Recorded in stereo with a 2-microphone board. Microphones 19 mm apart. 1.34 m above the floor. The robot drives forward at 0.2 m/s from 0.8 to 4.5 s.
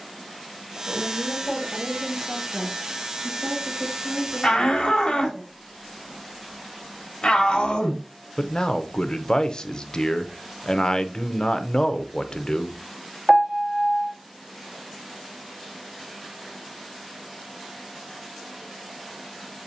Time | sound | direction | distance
0.9 | a woman speaking | 20° right (ahead or behind) | 2 m
4.4 | a shout | 30° left (ahead or behind) | 1.2 m
8.4 | a man speaking | 40° left (ahead or behind) | 0.5 m
13.3 | a piano | 40° right (ahead or behind) | 1.1 m